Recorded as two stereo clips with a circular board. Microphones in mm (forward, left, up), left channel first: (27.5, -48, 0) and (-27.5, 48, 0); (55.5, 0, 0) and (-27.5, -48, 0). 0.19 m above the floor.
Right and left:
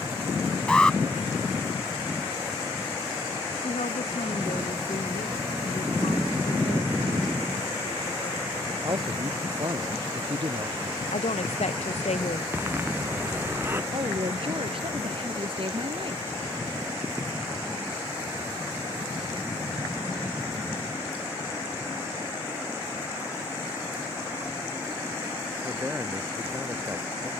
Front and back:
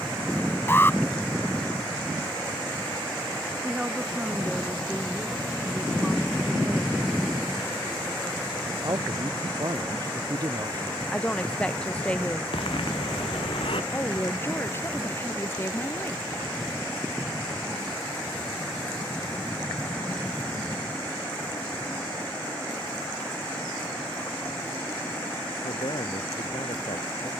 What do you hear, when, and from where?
0.7 s an alarm: 10° left
3.6 s a woman speaking: 70° right
8.8 s a man speaking: 170° left
11.1 s a woman speaking: 50° right
12.5 s breathing: 50° left
13.9 s a woman speaking: 90° left
25.6 s a man speaking: 50° left